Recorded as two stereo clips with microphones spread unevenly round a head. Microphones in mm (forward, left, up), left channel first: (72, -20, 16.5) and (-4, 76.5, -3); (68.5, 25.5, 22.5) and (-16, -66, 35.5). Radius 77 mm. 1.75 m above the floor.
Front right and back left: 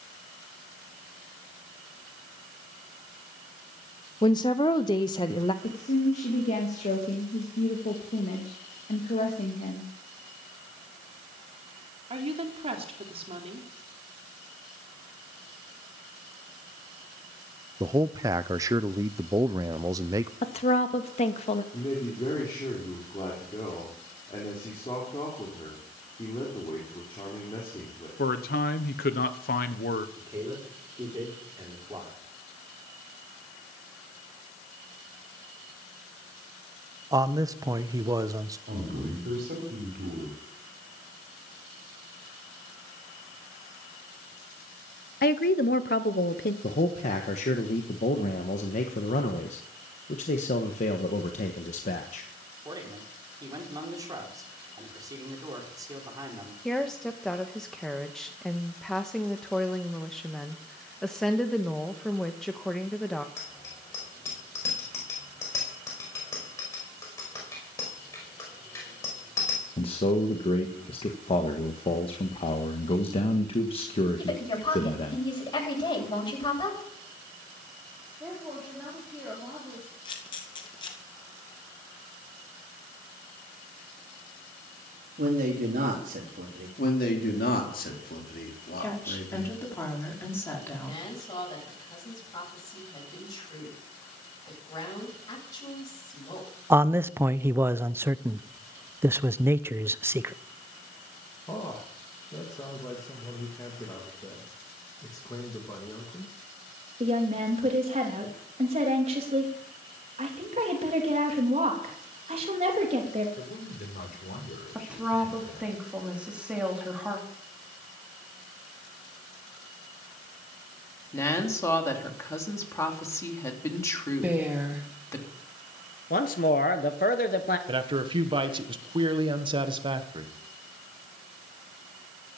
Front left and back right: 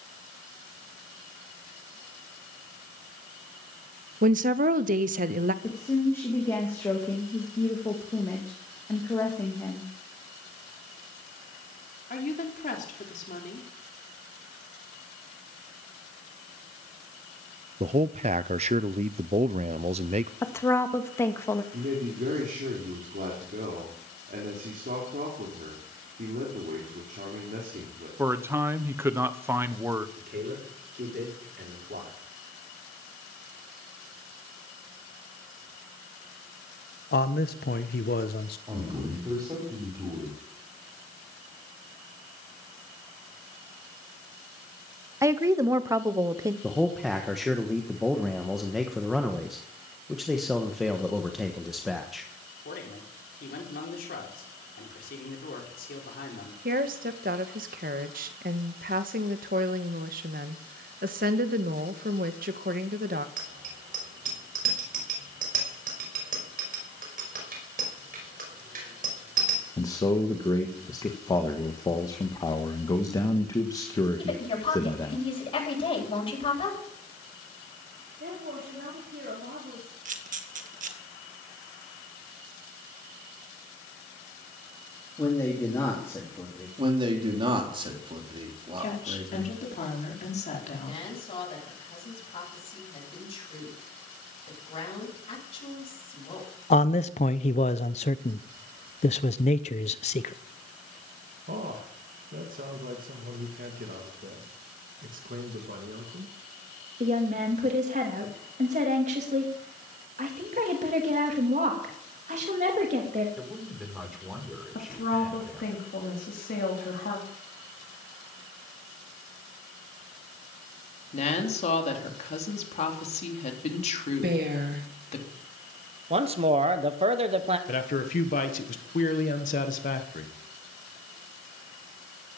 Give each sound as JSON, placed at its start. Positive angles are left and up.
{"t": 4.2, "sound": "a woman speaking", "azimuth_deg": -115, "distance_m": 0.9}
{"t": 5.6, "sound": "a woman speaking", "azimuth_deg": -25, "distance_m": 3.0}
{"t": 12.1, "sound": "a woman speaking", "azimuth_deg": 90, "distance_m": 3.5}
{"t": 17.8, "sound": "a man speaking", "azimuth_deg": -160, "distance_m": 0.5}
{"t": 20.4, "sound": "a woman speaking", "azimuth_deg": -25, "distance_m": 1.9}
{"t": 21.7, "sound": "a man speaking", "azimuth_deg": -115, "distance_m": 3.5}
{"t": 28.2, "sound": "a man speaking", "azimuth_deg": -60, "distance_m": 1.3}
{"t": 30.2, "sound": "a man speaking", "azimuth_deg": -160, "distance_m": 5.0}
{"t": 37.1, "sound": "a man speaking", "azimuth_deg": 65, "distance_m": 1.1}
{"t": 38.7, "sound": "a man speaking", "azimuth_deg": 160, "distance_m": 4.0}
{"t": 45.2, "sound": "a woman speaking", "azimuth_deg": -65, "distance_m": 1.2}
{"t": 46.6, "sound": "a man speaking", "azimuth_deg": -45, "distance_m": 1.4}
{"t": 52.6, "sound": "a man speaking", "azimuth_deg": 65, "distance_m": 6.0}
{"t": 56.6, "sound": "a woman speaking", "azimuth_deg": -135, "distance_m": 1.5}
{"t": 63.4, "sound": "a bicycle bell", "azimuth_deg": -120, "distance_m": 5.5}
{"t": 69.8, "sound": "a man speaking", "azimuth_deg": -15, "distance_m": 1.6}
{"t": 74.2, "sound": "a woman speaking", "azimuth_deg": 0, "distance_m": 10.0}
{"t": 78.2, "sound": "a woman speaking", "azimuth_deg": -145, "distance_m": 4.5}
{"t": 80.0, "sound": "a camera shutter", "azimuth_deg": -115, "distance_m": 2.0}
{"t": 85.2, "sound": "a man speaking", "azimuth_deg": 120, "distance_m": 3.0}
{"t": 86.8, "sound": "a man speaking", "azimuth_deg": -85, "distance_m": 4.0}
{"t": 88.8, "sound": "a woman speaking", "azimuth_deg": 20, "distance_m": 4.5}
{"t": 90.8, "sound": "a woman speaking", "azimuth_deg": 5, "distance_m": 9.0}
{"t": 96.7, "sound": "a man speaking", "azimuth_deg": 55, "distance_m": 0.6}
{"t": 101.5, "sound": "a man speaking", "azimuth_deg": -125, "distance_m": 3.0}
{"t": 107.0, "sound": "a woman speaking", "azimuth_deg": -175, "distance_m": 3.0}
{"t": 113.4, "sound": "a man speaking", "azimuth_deg": -45, "distance_m": 6.5}
{"t": 114.8, "sound": "a woman speaking", "azimuth_deg": 45, "distance_m": 3.5}
{"t": 121.1, "sound": "a woman speaking", "azimuth_deg": 15, "distance_m": 3.5}
{"t": 124.2, "sound": "a woman speaking", "azimuth_deg": -150, "distance_m": 2.0}
{"t": 126.1, "sound": "a man speaking", "azimuth_deg": -95, "distance_m": 1.5}
{"t": 127.7, "sound": "a man speaking", "azimuth_deg": 80, "distance_m": 1.8}